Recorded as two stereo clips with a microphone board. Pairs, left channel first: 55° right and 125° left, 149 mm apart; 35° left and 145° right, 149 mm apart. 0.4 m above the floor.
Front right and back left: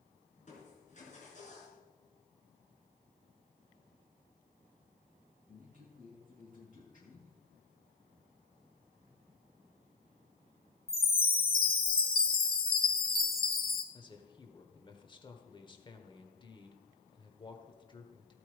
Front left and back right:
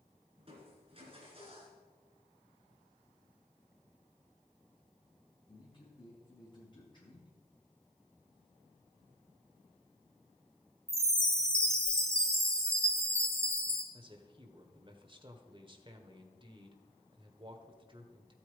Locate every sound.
0.4 s crushing: 95° right, 3.5 m
5.5 s a man speaking: 25° right, 5 m
10.9 s a chime: 75° right, 1.2 m
13.9 s a man speaking: 100° right, 1.4 m